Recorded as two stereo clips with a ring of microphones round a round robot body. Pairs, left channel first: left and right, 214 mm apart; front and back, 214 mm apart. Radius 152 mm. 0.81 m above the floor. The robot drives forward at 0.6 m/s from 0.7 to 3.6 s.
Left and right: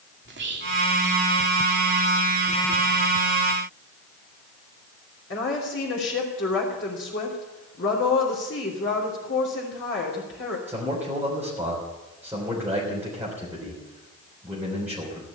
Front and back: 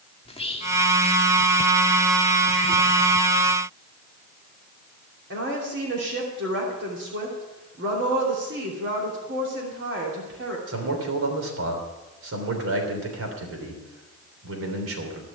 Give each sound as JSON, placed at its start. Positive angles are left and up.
{"t": 0.2, "sound": "whispering", "azimuth_deg": -60, "distance_m": 2.5}
{"t": 5.3, "sound": "a woman speaking", "azimuth_deg": 135, "distance_m": 3.0}
{"t": 10.7, "sound": "a man speaking", "azimuth_deg": -175, "distance_m": 3.5}